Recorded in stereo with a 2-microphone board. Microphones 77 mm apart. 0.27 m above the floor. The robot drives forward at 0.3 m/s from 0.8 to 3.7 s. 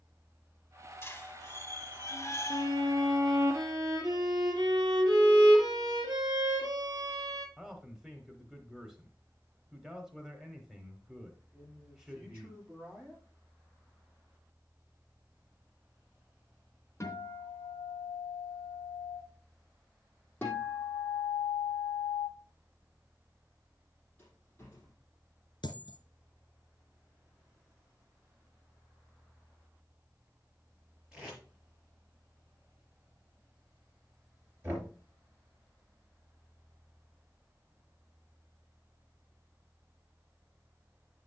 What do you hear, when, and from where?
1.0 s a squeak: 30° left (ahead or behind), 1.0 m; by 3.2 s 45° left (ahead or behind), 0.7 m
2.5 s a violin: 60° right (ahead or behind), 1.4 m; by 7.5 s 50° right (ahead or behind), 1.6 m
7.6 s a man speaking: 10° right (ahead or behind), 1.2 m
11.5 s a man speaking: 15° right (ahead or behind), 5.5 m
17.0 s a guitar: 35° left (ahead or behind), 3 m
20.4 s a guitar: 20° left (ahead or behind), 3 m
24.2 s a rattle: 25° left (ahead or behind), 4.5 m
25.6 s a dropped coin: 80° left, 1.5 m
31.1 s tape being pulled: 10° right (ahead or behind), 5.5 m
34.6 s knocking: 25° right (ahead or behind), 3 m